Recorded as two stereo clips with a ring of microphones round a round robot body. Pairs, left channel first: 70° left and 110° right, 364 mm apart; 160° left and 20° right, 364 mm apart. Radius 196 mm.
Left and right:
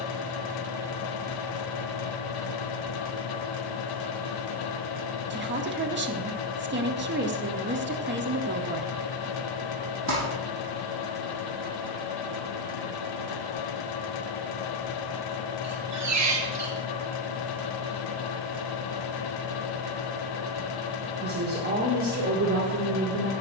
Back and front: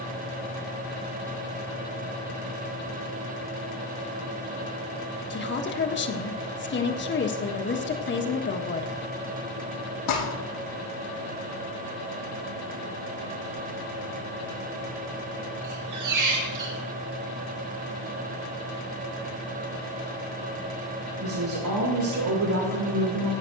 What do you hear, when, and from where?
5.3 s a woman speaking: 160° right, 1.6 m
10.1 s crumpling: 170° right, 6.5 m
15.6 s a squeak: 65° right, 2 m
21.2 s a woman speaking: 55° right, 2.0 m